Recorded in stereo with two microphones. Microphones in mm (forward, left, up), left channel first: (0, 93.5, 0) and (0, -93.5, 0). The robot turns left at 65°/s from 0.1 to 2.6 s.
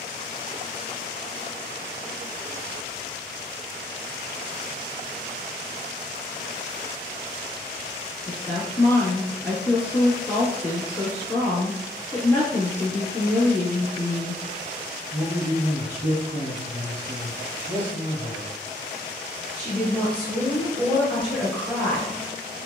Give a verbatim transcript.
That's mine. I feel so exalted, so strong, that nothing can be humiliating to me. She did not scream or utter a cry.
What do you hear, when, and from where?
8.3 s a woman speaking: 15° left (ahead or behind), 1.2 m
15.1 s a man speaking: 10° right (ahead or behind), 1.7 m
19.6 s a woman speaking: 5° left (ahead or behind), 1.7 m